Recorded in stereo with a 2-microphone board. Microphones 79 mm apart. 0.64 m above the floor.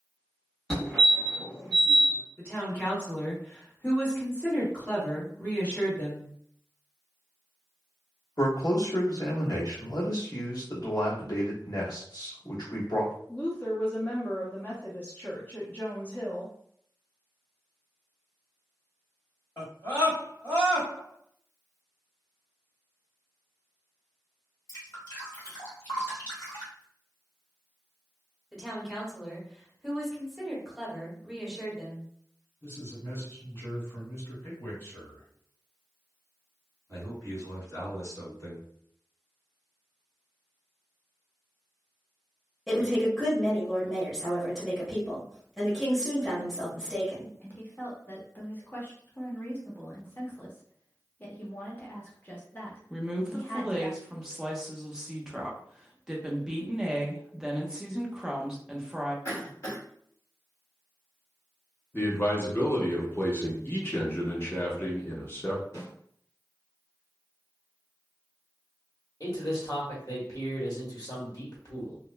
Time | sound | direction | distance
0.7 | a fire alarm | 10° left (ahead or behind) | 1.5 m
2.4 | a woman speaking | 25° left (ahead or behind) | 1.3 m
8.4 | a man speaking | 55° left (ahead or behind) | 1.1 m
13.3 | a woman speaking | 20° left (ahead or behind) | 0.7 m
19.6 | a scream | 25° left (ahead or behind) | 1.3 m
24.7 | dripping | 45° left (ahead or behind) | 1.3 m
28.5 | a woman speaking | centre (ahead or behind) | 1.1 m
32.6 | a man speaking | 35° left (ahead or behind) | 1.4 m
36.9 | a man speaking | 45° left (ahead or behind) | 1.7 m
42.7 | a woman speaking | centre (ahead or behind) | 0.9 m
47.4 | a woman speaking | 25° left (ahead or behind) | 0.7 m
52.9 | a woman speaking | 10° right (ahead or behind) | 0.6 m
59.2 | a cough | 45° left (ahead or behind) | 1.6 m
61.9 | a man speaking | 30° left (ahead or behind) | 0.7 m
65.7 | a snare drum | 40° left (ahead or behind) | 1.3 m
69.2 | a man speaking | 50° left (ahead or behind) | 1.2 m